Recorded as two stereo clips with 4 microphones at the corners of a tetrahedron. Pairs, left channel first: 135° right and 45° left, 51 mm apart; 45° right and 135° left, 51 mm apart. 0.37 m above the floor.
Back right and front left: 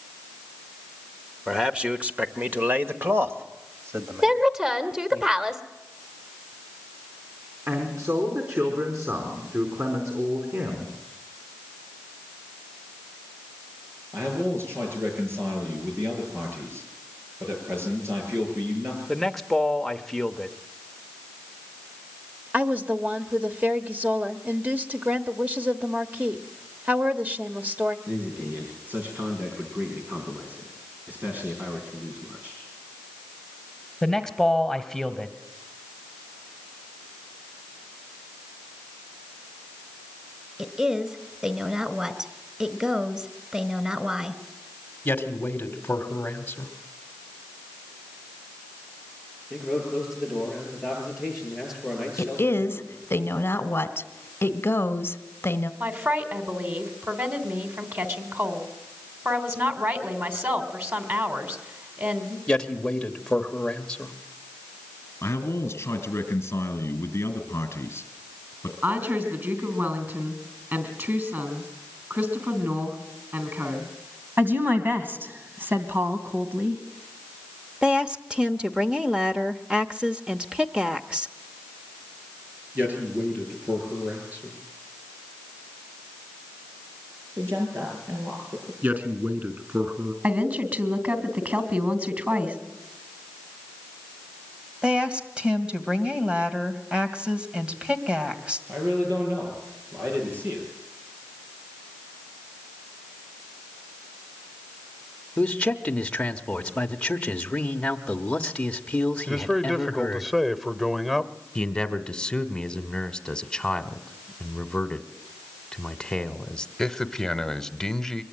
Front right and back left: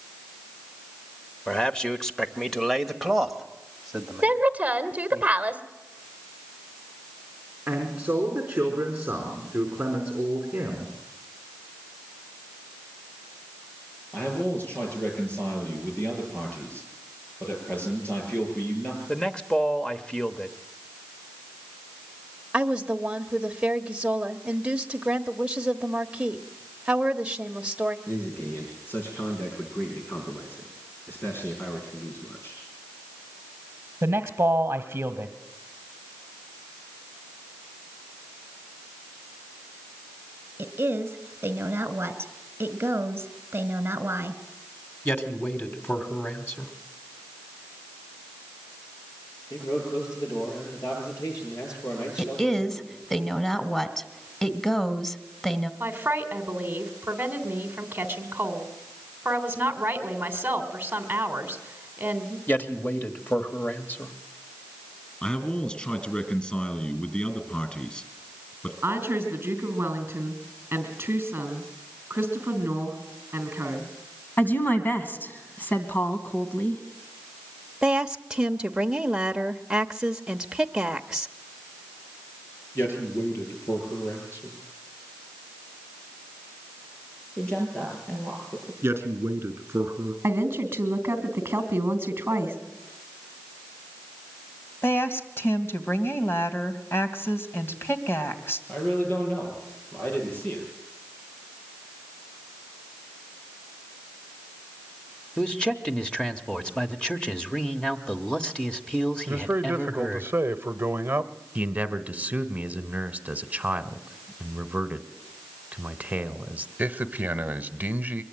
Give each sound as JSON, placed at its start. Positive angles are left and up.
{"t": 1.5, "sound": "a man speaking", "azimuth_deg": -20, "distance_m": 1.2}
{"t": 4.2, "sound": "a woman speaking", "azimuth_deg": 110, "distance_m": 1.6}
{"t": 7.7, "sound": "a man speaking", "azimuth_deg": 70, "distance_m": 4.5}
{"t": 14.1, "sound": "a man speaking", "azimuth_deg": 10, "distance_m": 8.5}
{"t": 19.1, "sound": "a man speaking", "azimuth_deg": -55, "distance_m": 1.1}
{"t": 22.5, "sound": "a woman speaking", "azimuth_deg": 75, "distance_m": 1.3}
{"t": 28.1, "sound": "a man speaking", "azimuth_deg": -5, "distance_m": 4.0}
{"t": 34.0, "sound": "a man speaking", "azimuth_deg": 130, "distance_m": 1.2}
{"t": 40.6, "sound": "a woman speaking", "azimuth_deg": 115, "distance_m": 1.8}
{"t": 45.0, "sound": "a man speaking", "azimuth_deg": -85, "distance_m": 2.5}
{"t": 49.5, "sound": "a man speaking", "azimuth_deg": -40, "distance_m": 9.5}
{"t": 52.2, "sound": "a woman speaking", "azimuth_deg": -125, "distance_m": 1.6}
{"t": 55.8, "sound": "a woman speaking", "azimuth_deg": 80, "distance_m": 3.0}
{"t": 62.5, "sound": "a man speaking", "azimuth_deg": -65, "distance_m": 1.6}
{"t": 65.2, "sound": "a man speaking", "azimuth_deg": -110, "distance_m": 2.5}
{"t": 68.8, "sound": "a woman speaking", "azimuth_deg": 90, "distance_m": 4.5}
{"t": 74.4, "sound": "a woman speaking", "azimuth_deg": 0, "distance_m": 2.5}
{"t": 77.8, "sound": "a woman speaking", "azimuth_deg": 80, "distance_m": 0.8}
{"t": 82.8, "sound": "a man speaking", "azimuth_deg": -10, "distance_m": 7.5}
{"t": 87.4, "sound": "a woman speaking", "azimuth_deg": 20, "distance_m": 5.5}
{"t": 88.8, "sound": "a man speaking", "azimuth_deg": 95, "distance_m": 3.5}
{"t": 90.2, "sound": "a woman speaking", "azimuth_deg": 90, "distance_m": 3.5}
{"t": 94.8, "sound": "a woman speaking", "azimuth_deg": -20, "distance_m": 2.5}
{"t": 98.7, "sound": "a man speaking", "azimuth_deg": 10, "distance_m": 9.0}
{"t": 105.4, "sound": "a man speaking", "azimuth_deg": -90, "distance_m": 1.1}
{"t": 109.3, "sound": "a man speaking", "azimuth_deg": 125, "distance_m": 1.1}
{"t": 111.5, "sound": "a man speaking", "azimuth_deg": 165, "distance_m": 1.2}
{"t": 116.8, "sound": "a man speaking", "azimuth_deg": 150, "distance_m": 1.1}